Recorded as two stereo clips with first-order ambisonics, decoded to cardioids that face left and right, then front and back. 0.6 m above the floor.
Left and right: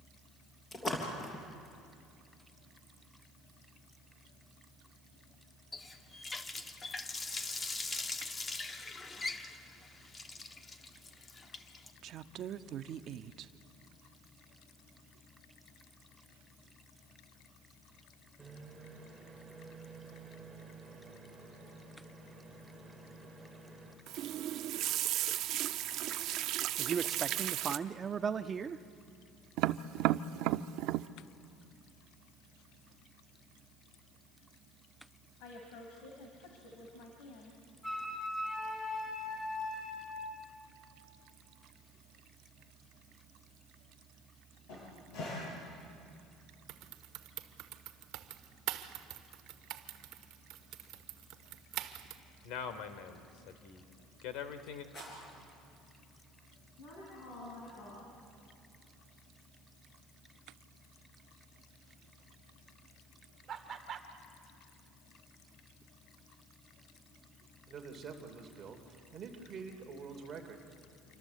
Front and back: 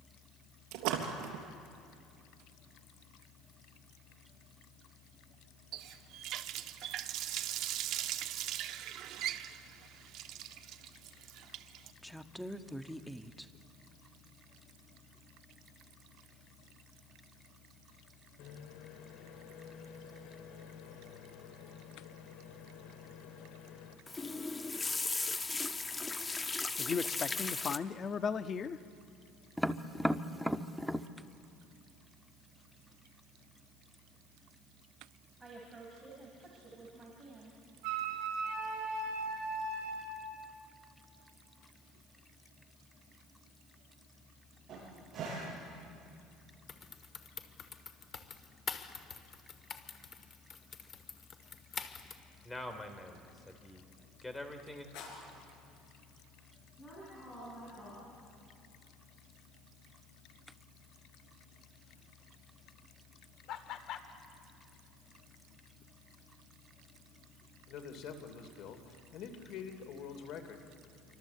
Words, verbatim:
Chapter thirty-eight. Were you expecting to find Arabella here? Now, my men, said he, get everything in... Not at all, my boss. Another Zeppelin was built, and it created a world's record.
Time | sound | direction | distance
0.7 | a splash | 160° left | 3 m
5.7 | a running tap | 160° left | 0.8 m
12.0 | a woman speaking | 90° right | 0.7 m
18.4 | a microwave | 10° right | 2.5 m
24.1 | a running tap | 75° right | 0.5 m
26.8 | a man speaking | 40° right | 0.6 m
29.6 | tapping | 90° right | 0.5 m
35.4 | a woman speaking | 100° left | 3.5 m
37.8 | a flute | 170° left | 5 m
44.7 | a cupboard door | 115° left | 9.5 m
46.7 | typing on a keyboard | 60° right | 1.2 m
52.4 | a man speaking | 80° left | 2 m
54.9 | a rattle | 20° left | 5.5 m
56.8 | a woman speaking | 75° left | 6 m
63.5 | laughter | 30° right | 2.0 m
67.7 | a man speaking | 30° right | 3 m